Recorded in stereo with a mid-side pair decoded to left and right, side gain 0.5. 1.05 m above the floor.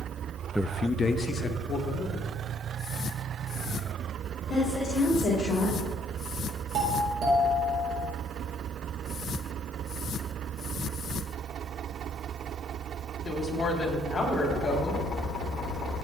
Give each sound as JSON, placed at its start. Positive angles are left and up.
{"t": 0.6, "sound": "a man speaking", "azimuth_deg": -10, "distance_m": 0.6}
{"t": 4.5, "sound": "a woman speaking", "azimuth_deg": 45, "distance_m": 3.5}
{"t": 6.7, "sound": "a doorbell", "azimuth_deg": -65, "distance_m": 5.5}
{"t": 13.2, "sound": "a woman speaking", "azimuth_deg": 35, "distance_m": 5.5}